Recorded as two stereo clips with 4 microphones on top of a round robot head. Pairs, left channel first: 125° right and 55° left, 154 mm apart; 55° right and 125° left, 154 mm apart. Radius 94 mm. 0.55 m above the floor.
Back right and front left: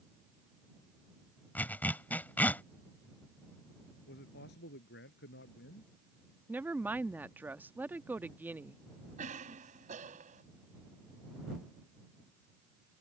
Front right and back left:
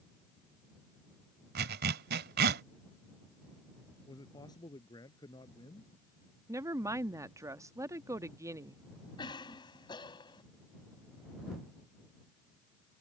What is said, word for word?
Was it possible that Grant could not win? Never mind that dress. Let it go to Guinea.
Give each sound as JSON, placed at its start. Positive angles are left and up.
{"t": 1.6, "sound": "a zipper", "azimuth_deg": 150}
{"t": 4.1, "sound": "a man speaking", "azimuth_deg": -120}
{"t": 6.5, "sound": "a woman speaking", "azimuth_deg": 110}
{"t": 9.2, "sound": "a cough", "azimuth_deg": 10}